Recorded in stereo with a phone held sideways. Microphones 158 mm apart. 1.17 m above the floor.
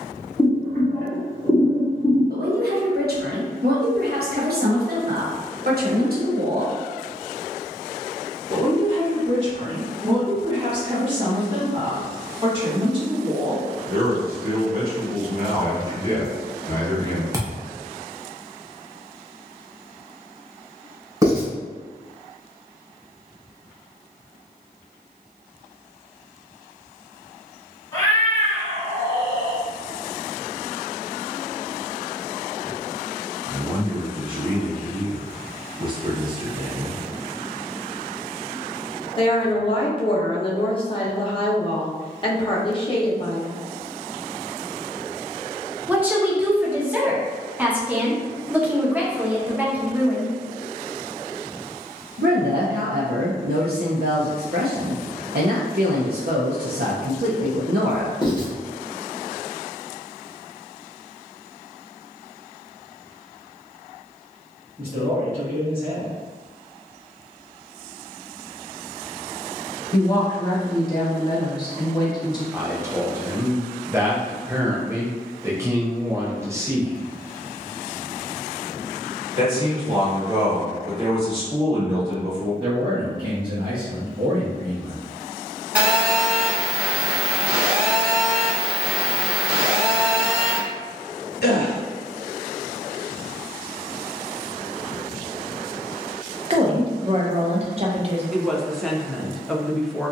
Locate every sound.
0.4 s boiling: 20° left (ahead or behind), 1.1 m
2.3 s a woman speaking: 70° right (ahead or behind), 1.0 m
8.5 s a woman speaking: 35° right (ahead or behind), 1.6 m
13.9 s a man speaking: 65° right (ahead or behind), 0.8 m
15.5 s a man speaking: 25° left (ahead or behind), 1.5 m
17.3 s a thud: 20° right (ahead or behind), 0.5 m
21.2 s writing: 25° right (ahead or behind), 1.8 m
27.9 s a cat meowing: 20° left (ahead or behind), 1.8 m
33.5 s a man speaking: 30° right (ahead or behind), 1.2 m
39.2 s a woman speaking: 30° left (ahead or behind), 0.7 m
45.9 s a woman speaking: 10° right (ahead or behind), 0.7 m
52.2 s a woman speaking: 70° right (ahead or behind), 0.5 m
58.2 s writing: 25° left (ahead or behind), 0.9 m
64.8 s a man speaking: 30° right (ahead or behind), 1.0 m
69.9 s a woman speaking: 25° left (ahead or behind), 0.9 m
72.5 s a man speaking: 15° right (ahead or behind), 0.7 m
79.4 s a man speaking: 40° right (ahead or behind), 1.4 m
82.6 s a man speaking: 25° right (ahead or behind), 0.7 m
85.8 s a phone buzzing: 10° right (ahead or behind), 1.4 m
91.4 s a gasp: 75° left (ahead or behind), 0.7 m
96.5 s a woman speaking: 40° right (ahead or behind), 0.5 m
98.3 s a woman speaking: centre (ahead or behind), 0.5 m